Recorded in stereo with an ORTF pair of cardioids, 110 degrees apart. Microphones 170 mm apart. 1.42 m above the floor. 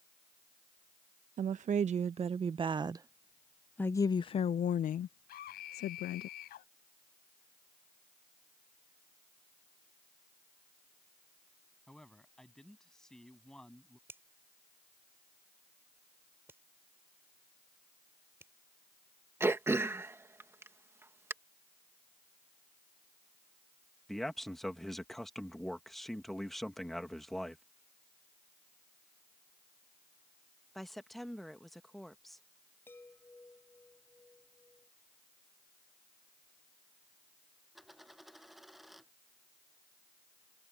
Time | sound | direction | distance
1.4 | a woman speaking | 50° right | ?
5.3 | a scream | 65° left | ?
11.9 | a man speaking | 5° left | ?
14.1 | a finger snap | 15° right | ?
19.4 | throat clearing | 15° right | ?
24.1 | a man speaking | straight ahead | ?
30.8 | a woman speaking | straight ahead | ?
32.9 | a chime | 10° left | ?
37.8 | a dropped coin | straight ahead | ?